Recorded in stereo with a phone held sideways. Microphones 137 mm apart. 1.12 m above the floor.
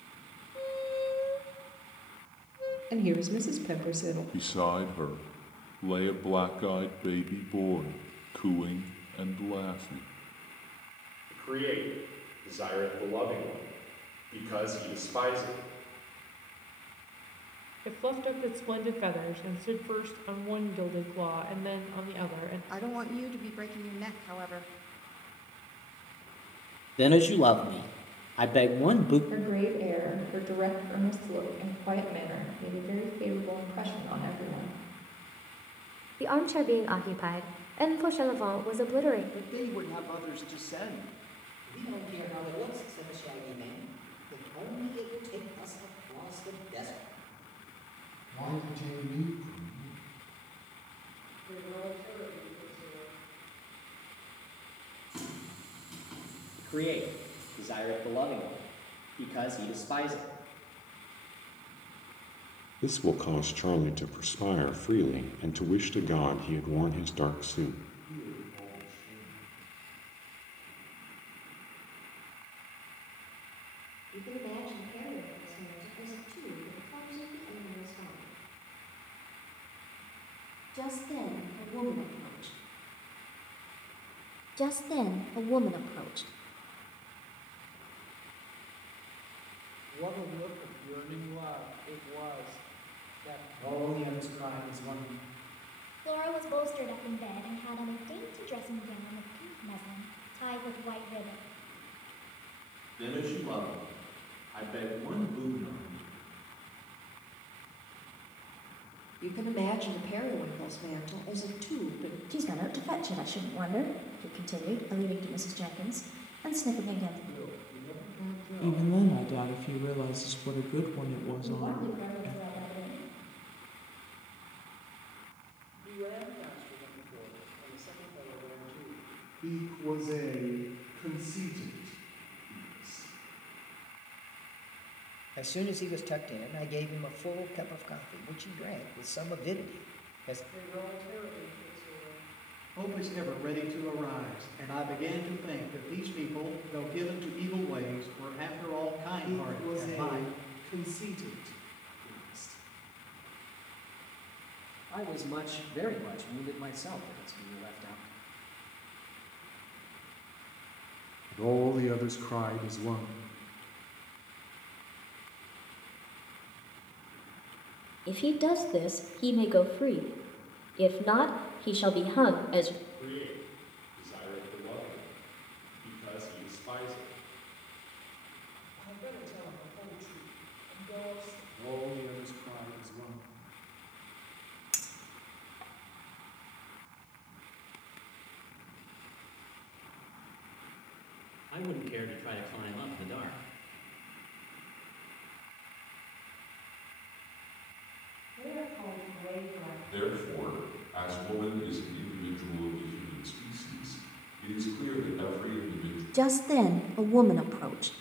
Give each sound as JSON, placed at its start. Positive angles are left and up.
{"t": 0.6, "sound": "a squeak", "side_deg": 45, "distance_m": 1.0}
{"t": 2.9, "sound": "a woman speaking", "side_deg": -85, "distance_m": 1.2}
{"t": 4.3, "sound": "a man speaking", "side_deg": 40, "distance_m": 0.6}
{"t": 11.3, "sound": "a man speaking", "side_deg": -25, "distance_m": 4.5}
{"t": 17.9, "sound": "a woman speaking", "side_deg": -65, "distance_m": 0.9}
{"t": 22.7, "sound": "a woman speaking", "side_deg": -5, "distance_m": 1.0}
{"t": 27.0, "sound": "a man speaking", "side_deg": 55, "distance_m": 0.6}
{"t": 29.3, "sound": "a woman speaking", "side_deg": -65, "distance_m": 2.0}
{"t": 36.2, "sound": "a woman speaking", "side_deg": -15, "distance_m": 0.7}
{"t": 39.3, "sound": "a man speaking", "side_deg": 40, "distance_m": 1.4}
{"t": 41.7, "sound": "a man speaking", "side_deg": -55, "distance_m": 4.5}
{"t": 48.3, "sound": "a man speaking", "side_deg": 60, "distance_m": 6.5}
{"t": 51.5, "sound": "a woman speaking", "side_deg": 10, "distance_m": 6.5}
{"t": 55.1, "sound": "a running tap", "side_deg": -5, "distance_m": 6.0}
{"t": 56.6, "sound": "a man speaking", "side_deg": 65, "distance_m": 1.2}
{"t": 62.8, "sound": "a man speaking", "side_deg": 60, "distance_m": 0.6}
{"t": 68.1, "sound": "a man speaking", "side_deg": -30, "distance_m": 3.0}
{"t": 74.1, "sound": "a woman speaking", "side_deg": 70, "distance_m": 3.0}
{"t": 80.7, "sound": "a woman speaking", "side_deg": 35, "distance_m": 3.5}
{"t": 84.6, "sound": "a woman speaking", "side_deg": 30, "distance_m": 0.8}
{"t": 89.9, "sound": "a woman speaking", "side_deg": -75, "distance_m": 1.6}
{"t": 93.5, "sound": "a man speaking", "side_deg": -55, "distance_m": 4.0}
{"t": 96.0, "sound": "a woman speaking", "side_deg": 60, "distance_m": 1.0}
{"t": 103.0, "sound": "a man speaking", "side_deg": -5, "distance_m": 7.0}
{"t": 109.2, "sound": "a woman speaking", "side_deg": 55, "distance_m": 2.0}
{"t": 112.3, "sound": "a woman speaking", "side_deg": -25, "distance_m": 1.6}
{"t": 117.3, "sound": "a man speaking", "side_deg": 60, "distance_m": 1.9}
{"t": 118.6, "sound": "a woman speaking", "side_deg": 50, "distance_m": 1.1}
{"t": 121.4, "sound": "a woman speaking", "side_deg": 75, "distance_m": 5.5}
{"t": 125.8, "sound": "a woman speaking", "side_deg": -55, "distance_m": 4.5}
{"t": 129.4, "sound": "a man speaking", "side_deg": -20, "distance_m": 2.5}
{"t": 135.4, "sound": "a man speaking", "side_deg": 55, "distance_m": 0.8}
{"t": 140.5, "sound": "a woman speaking", "side_deg": 5, "distance_m": 6.0}
{"t": 142.8, "sound": "a man speaking", "side_deg": -10, "distance_m": 2.0}
{"t": 149.2, "sound": "a man speaking", "side_deg": 60, "distance_m": 2.5}
{"t": 154.9, "sound": "a man speaking", "side_deg": 20, "distance_m": 1.9}
{"t": 161.3, "sound": "a man speaking", "side_deg": 25, "distance_m": 0.7}
{"t": 168.1, "sound": "a woman speaking", "side_deg": 40, "distance_m": 1.0}
{"t": 172.8, "sound": "a man speaking", "side_deg": 55, "distance_m": 3.5}
{"t": 178.8, "sound": "a woman speaking", "side_deg": 70, "distance_m": 6.0}
{"t": 181.5, "sound": "a man speaking", "side_deg": -60, "distance_m": 2.5}
{"t": 184.7, "sound": "a clink", "side_deg": 50, "distance_m": 1.1}
{"t": 191.5, "sound": "a man speaking", "side_deg": 75, "distance_m": 2.5}
{"t": 198.4, "sound": "a woman speaking", "side_deg": -50, "distance_m": 5.0}
{"t": 199.8, "sound": "a man speaking", "side_deg": 45, "distance_m": 8.0}
{"t": 206.1, "sound": "a woman speaking", "side_deg": -20, "distance_m": 0.8}